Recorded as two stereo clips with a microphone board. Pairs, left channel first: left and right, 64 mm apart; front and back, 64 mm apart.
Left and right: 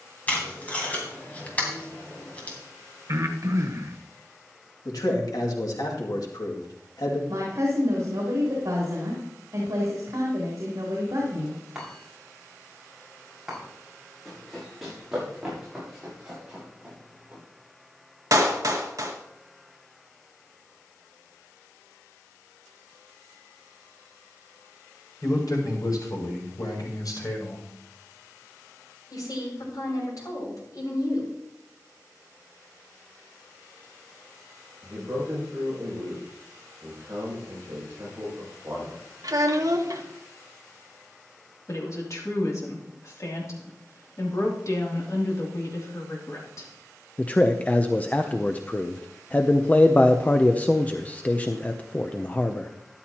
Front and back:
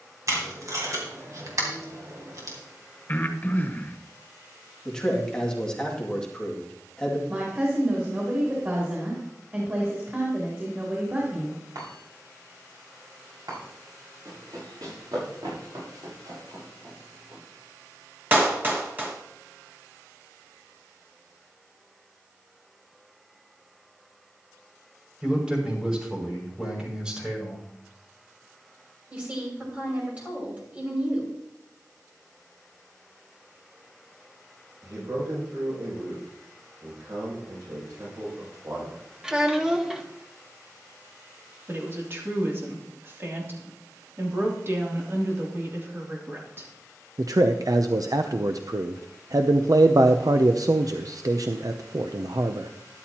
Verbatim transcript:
The trick, as was afterwards proved, had the My cousin knows nobody but Bazin, and places confidence in nobody but him. He looked at me wistfully, wagging his tail. You see, Papa never told, even you. You've broken through a roof and come into a temple of twilight. Mommy? But it was a truism, a phantom, and broke down under the weight of her regret. The trick, as was afterwards proved, had been played by a party of soldiers stationed at the fort in the harbor.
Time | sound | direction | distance
0.3 | tape being pulled | 155° left | 3 m
3.1 | breathing | 65° right | 1.2 m
4.8 | a man speaking | 80° left | 2.5 m
7.3 | a woman speaking | 120° right | 3.5 m
11.8 | a chime | 175° right | 5.5 m
14.2 | running footsteps | straight behind | 6.5 m
18.3 | a clap | 115° right | 2.0 m
25.2 | a man speaking | 105° left | 6 m
29.1 | a woman speaking | 110° left | 6 m
34.8 | a man speaking | 150° right | 7 m
39.2 | a child speaking | 100° right | 1.3 m
41.7 | a woman speaking | 125° left | 3 m
47.2 | a man speaking | 155° left | 0.6 m